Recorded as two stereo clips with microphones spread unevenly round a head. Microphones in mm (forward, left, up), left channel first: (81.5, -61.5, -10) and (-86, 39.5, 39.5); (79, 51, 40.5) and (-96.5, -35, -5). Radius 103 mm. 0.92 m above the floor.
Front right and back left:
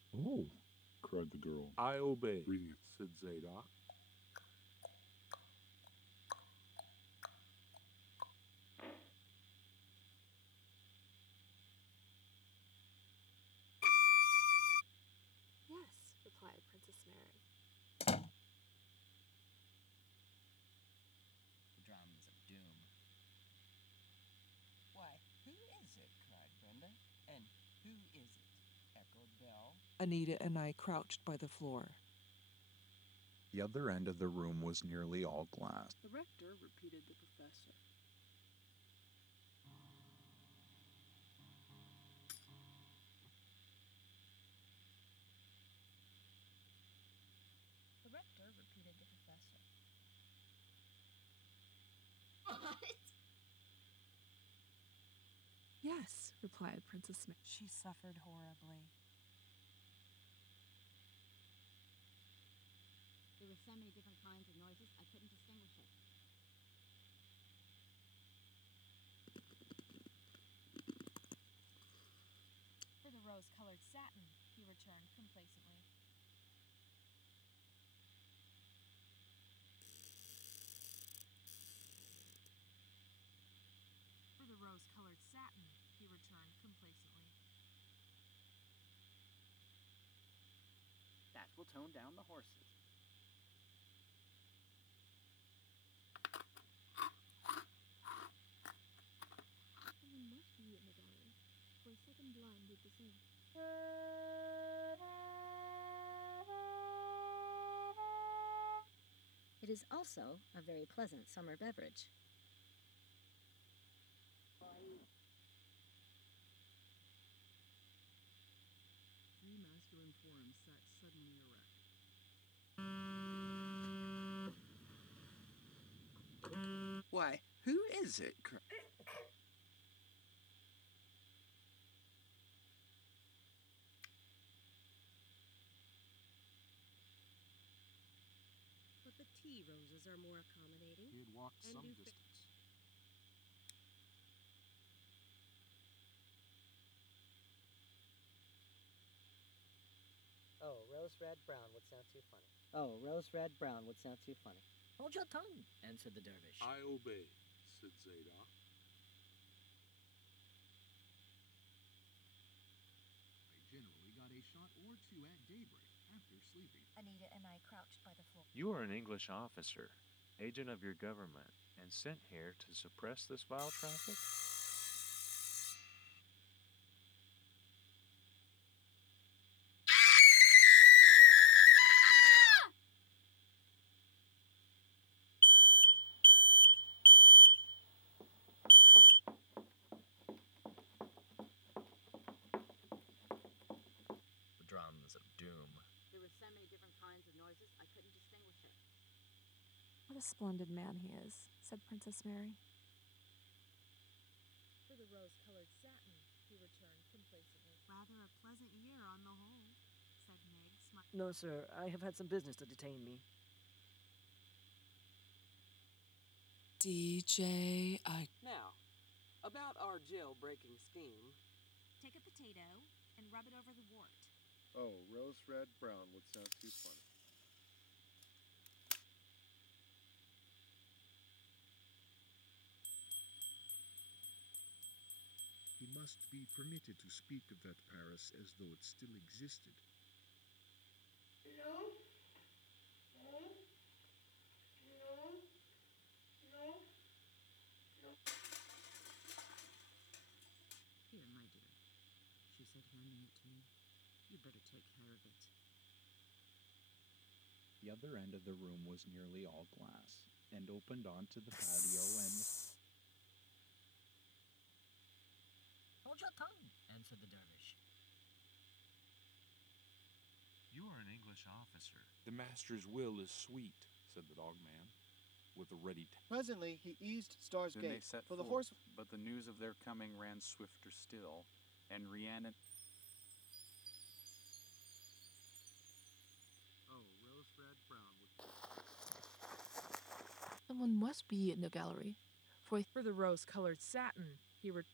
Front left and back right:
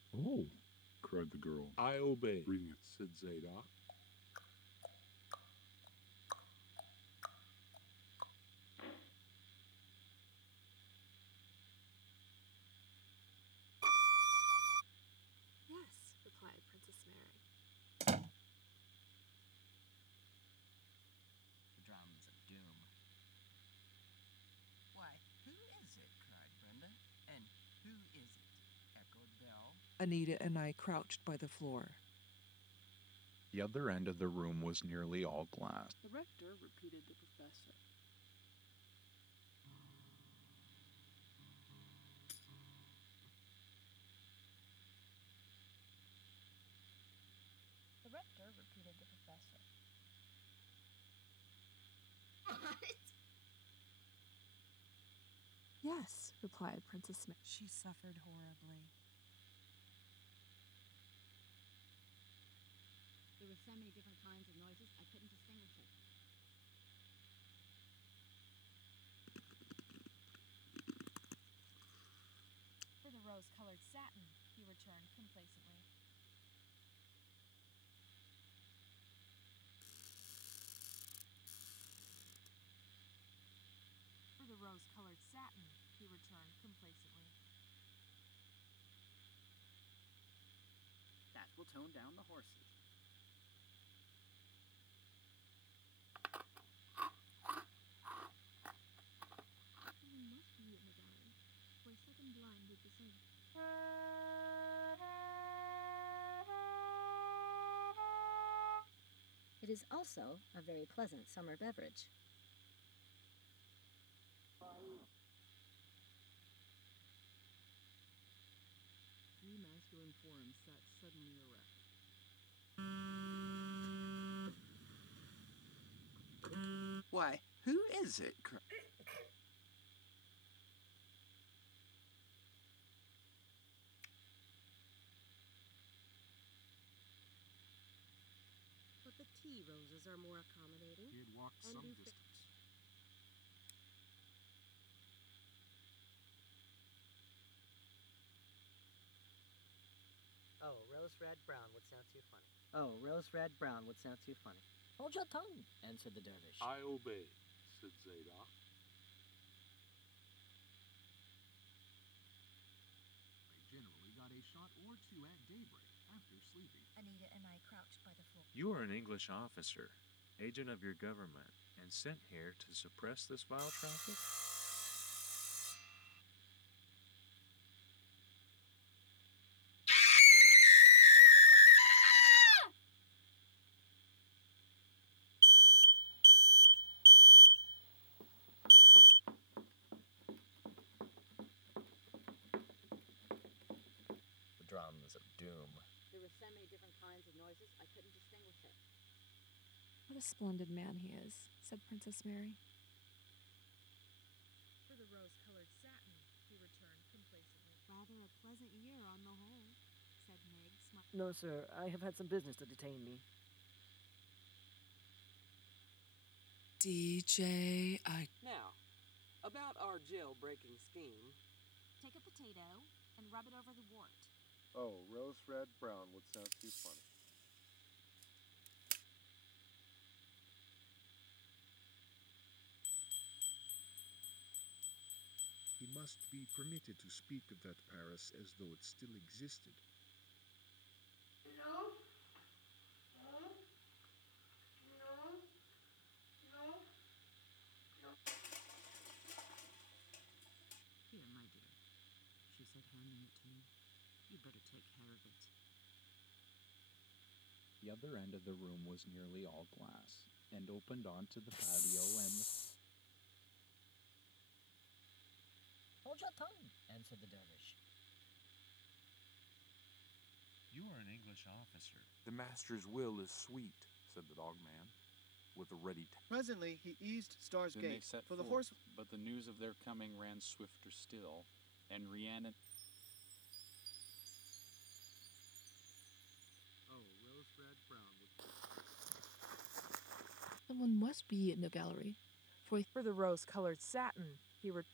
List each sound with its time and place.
0.1 s a man speaking: 95° left; by 2.8 s 5° right
1.8 s a man speaking: 55° left
3.9 s ticking: 10° left
8.8 s a pop: 50° left
13.8 s a violin: 75° right
15.7 s a woman speaking: 135° right
18.0 s a door slam: 95° right
21.8 s a man speaking: 20° left
24.9 s a woman speaking: 30° left
30.0 s a woman speaking: 20° right
33.5 s a man speaking: 130° right
36.0 s a woman speaking: 10° right
39.6 s a piano: 135° right
42.3 s a dropped coin: 30° right
48.0 s a woman speaking: 70° right
52.5 s laughter: 145° right
55.8 s a woman speaking: 105° left
57.4 s a woman speaking: 115° right
63.4 s a woman speaking: 95° right
69.3 s chewing: 40° left
73.0 s a woman speaking: 90° right
79.8 s crushing: 25° left
84.4 s a woman speaking: 50° right
91.3 s a man speaking: 50° left
96.2 s chewing: 65° right
100.0 s a woman speaking: 145° right
103.5 s a flute: 155° right
109.6 s a woman speaking: 15° right
114.6 s a toilet flushing: 80° right
119.4 s a woman speaking: 55° right
122.8 s a phone buzzing: 120° right
127.1 s a woman speaking: 5° right
128.7 s a sneeze: 115° right
134.0 s a finger snap: 30° right
139.1 s a woman speaking: 80° right
141.1 s a man speaking: 40° left
143.7 s scissors: 55° right
150.6 s a man speaking: 35° left
152.7 s a man speaking: 15° left
155.0 s a man speaking: 95° left
156.6 s a man speaking: 60° right
163.5 s a man speaking: 15° left
167.0 s a woman speaking: 115° right
168.5 s a man speaking: 40° left
173.6 s sawing: 65° right
179.9 s a scream: 35° right
185.4 s an alarm: 95° right
188.2 s running footsteps: 140° right; by 194.2 s 105° right
194.6 s a man speaking: 45° right
196.1 s a woman speaking: 25° right
200.1 s a woman speaking: 5° right
204.9 s a woman speaking: 145° right
207.9 s a woman speaking: 35° right
211.1 s a man speaking: 105° right
216.8 s a woman speaking: 15° right
218.4 s a woman speaking: 95° right
222.0 s a woman speaking: 85° right
224.7 s a man speaking: 55° right
226.3 s tape being pulled: 115° right
232.8 s a bell: 40° left
235.8 s a man speaking: 60° right
241.4 s a child speaking: 25° left
248.3 s crushing: 30° right
251.1 s a woman speaking: 5° left
257.8 s a man speaking: 90° left
261.5 s a hiss: 30° right
266.1 s a man speaking: 35° right
270.7 s a man speaking: 25° right
272.3 s a man speaking: 110° left
276.3 s a man speaking: 145° right
277.7 s a man speaking: 100° right
282.6 s a chime: 150° right
286.9 s a man speaking: 10° right
288.4 s running footsteps: 120° right; by 290.6 s 125° right
290.7 s a woman speaking: 25° left
292.9 s a woman speaking: 155° left